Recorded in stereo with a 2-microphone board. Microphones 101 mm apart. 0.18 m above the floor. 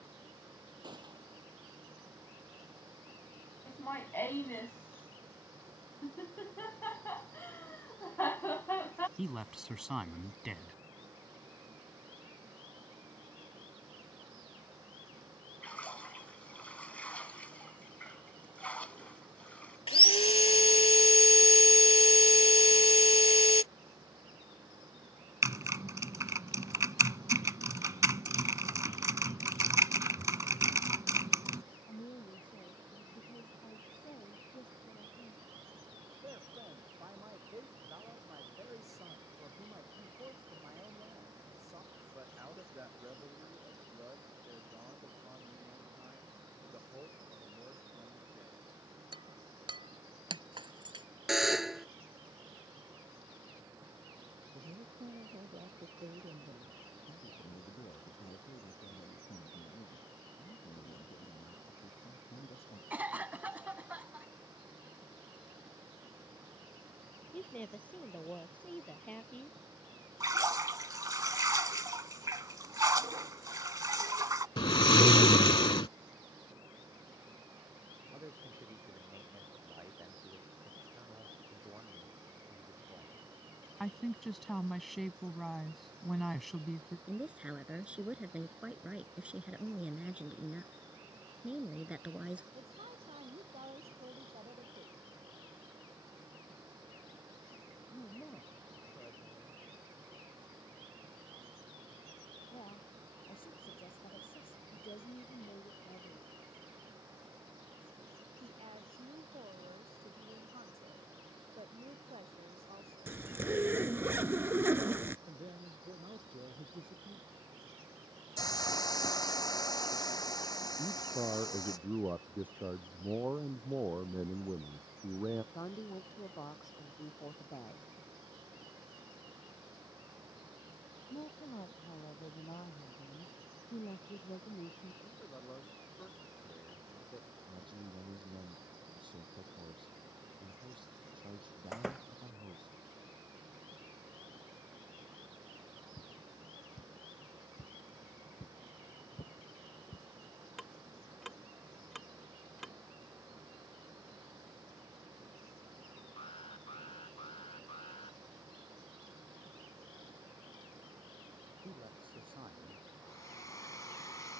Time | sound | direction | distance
0.8 | a gunshot | 50° right (ahead or behind) | ?
3.7 | laughter | 20° left (ahead or behind) | ?
9.2 | a man speaking | 5° right (ahead or behind) | ?
15.6 | a splash | 15° left (ahead or behind) | ?
19.9 | sawing | 70° left (ahead or behind) | ?
25.4 | typing on a keyboard | 35° right (ahead or behind) | ?
31.9 | a woman speaking | 50° left (ahead or behind) | ?
36.2 | a man speaking | 35° right (ahead or behind) | ?
42.1 | a man speaking | 25° right (ahead or behind) | ?
49.1 | breaking glass | 55° right (ahead or behind) | ?
51.3 | a buzzer | centre (ahead or behind) | ?
54.5 | a woman speaking | 75° right (ahead or behind) | ?
57.1 | a man speaking | 75° left (ahead or behind) | ?
62.9 | a cough | 15° right (ahead or behind) | ?
67.3 | a woman speaking | 15° left (ahead or behind) | ?
70.2 | a splash | 35° right (ahead or behind) | ?
74.6 | snoring | 55° left (ahead or behind) | ?
78.1 | a man speaking | 30° right (ahead or behind) | ?
83.8 | a woman speaking | centre (ahead or behind) | ?
87.1 | a woman speaking | 10° right (ahead or behind) | ?
92.5 | a woman speaking | 80° right | ?
97.9 | a man speaking | 15° left (ahead or behind) | ?
102.5 | a woman speaking | 65° left (ahead or behind) | ?
104.7 | a woman speaking | 65° left (ahead or behind) | ?
108.4 | a woman speaking | 75° right (ahead or behind) | ?
113.1 | a zipper | 25° right (ahead or behind) | ?
115.3 | a man speaking | 60° right (ahead or behind) | ?
118.4 | a hiss | 40° left (ahead or behind) | ?
120.8 | a man speaking | 20° right (ahead or behind) | ?
125.5 | a woman speaking | 35° left (ahead or behind) | ?
131.1 | a woman speaking | 55° left (ahead or behind) | ?
135.0 | a man speaking | 20° left (ahead or behind) | ?
137.5 | a man speaking | 55° right (ahead or behind) | ?
141.7 | a door slam | centre (ahead or behind) | ?
146.0 | footsteps | 80° left | ?
150.6 | ticking | centre (ahead or behind) | ?
156.2 | an alarm | 70° left (ahead or behind) | ?
161.6 | a man speaking | 55° right (ahead or behind) | ?
163.0 | a hair dryer | 35° left (ahead or behind) | ?